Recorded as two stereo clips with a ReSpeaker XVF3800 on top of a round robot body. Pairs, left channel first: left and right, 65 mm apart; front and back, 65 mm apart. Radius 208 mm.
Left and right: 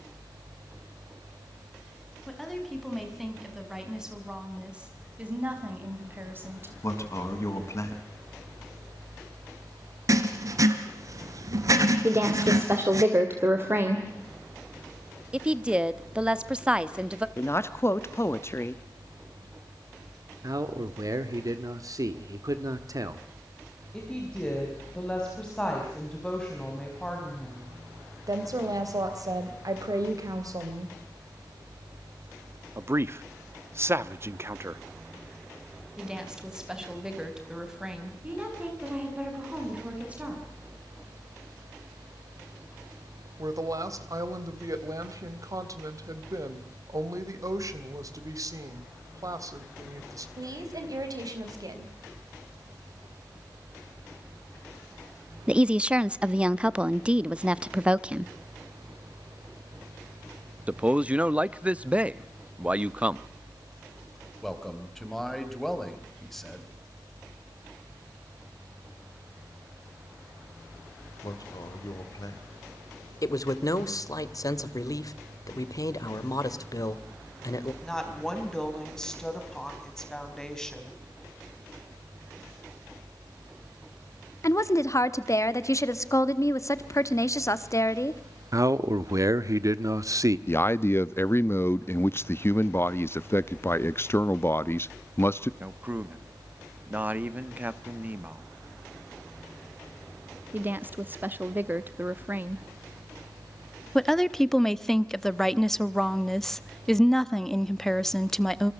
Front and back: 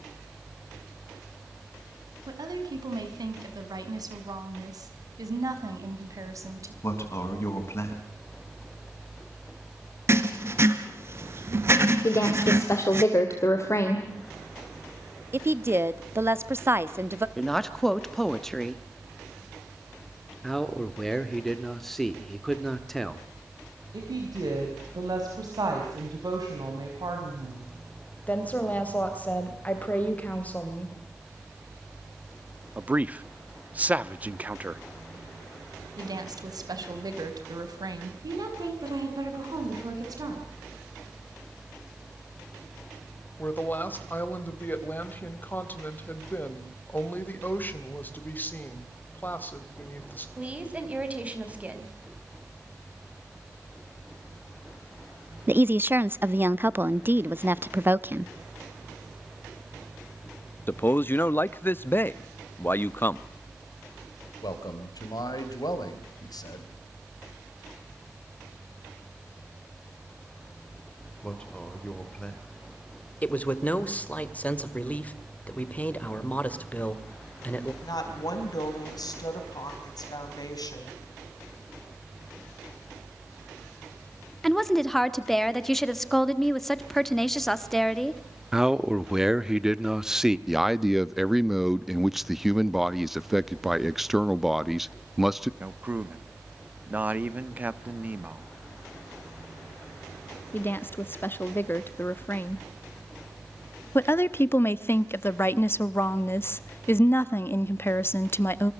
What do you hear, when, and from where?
2.3 s a woman speaking: straight behind, 6 m; by 6.7 s 140° right, 4.5 m
6.8 s a man speaking: 50° left, 5 m
10.1 s writing: 130° right, 2 m
12.0 s a woman speaking: 40° right, 3 m
15.3 s a woman speaking: 155° right, 1.5 m
17.4 s a woman speaking: 80° left, 1.7 m
20.4 s a man speaking: 85° right, 1.9 m
23.9 s a woman speaking: 170° left, 5 m
28.3 s a woman speaking: 65° right, 3 m
32.8 s a man speaking: 120° right, 1.1 m
36.0 s a woman speaking: 170° right, 4.5 m
38.2 s a woman speaking: 160° right, 8 m
43.4 s a woman speaking: 60° right, 3.5 m
50.4 s a woman speaking: 110° right, 5 m
55.5 s a woman speaking: 150° right, 0.8 m
60.7 s a man speaking: 30° right, 0.8 m
64.4 s a man speaking: 5° left, 4.5 m
71.2 s a man speaking: 75° left, 3 m
73.2 s a man speaking: 65° left, 2 m
77.8 s a woman speaking: 10° left, 4.5 m
84.4 s a woman speaking: 85° left, 1.7 m
88.5 s a man speaking: 100° right, 1.1 m
90.5 s a man speaking: 95° left, 0.8 m
95.6 s a man speaking: 130° right, 1.6 m
100.5 s a woman speaking: 40° right, 1.3 m
104.0 s a woman speaking: 10° left, 1.3 m